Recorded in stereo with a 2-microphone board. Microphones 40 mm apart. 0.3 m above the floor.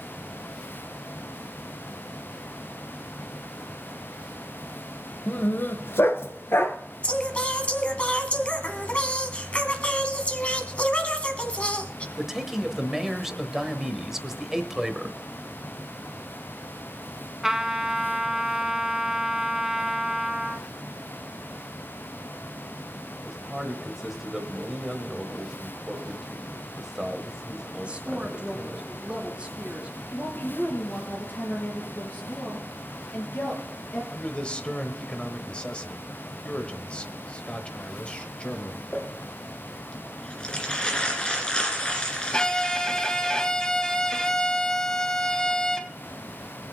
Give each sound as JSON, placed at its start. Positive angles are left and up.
{"t": 5.3, "sound": "a dog barking", "side_deg": 40, "distance_m": 1.0}
{"t": 7.0, "sound": "singing", "side_deg": 30, "distance_m": 1.2}
{"t": 12.2, "sound": "a man speaking", "side_deg": -10, "distance_m": 1.2}
{"t": 17.4, "sound": "a trumpet", "side_deg": -10, "distance_m": 0.7}
{"t": 23.2, "sound": "a man speaking", "side_deg": -5, "distance_m": 1.6}
{"t": 27.8, "sound": "a woman speaking", "side_deg": -30, "distance_m": 2.0}
{"t": 30.1, "sound": "a woman speaking", "side_deg": 45, "distance_m": 5.0}
{"t": 34.1, "sound": "a man speaking", "side_deg": 30, "distance_m": 1.0}
{"t": 38.9, "sound": "crumpling", "side_deg": 20, "distance_m": 2.0}
{"t": 42.3, "sound": "a violin", "side_deg": 20, "distance_m": 0.6}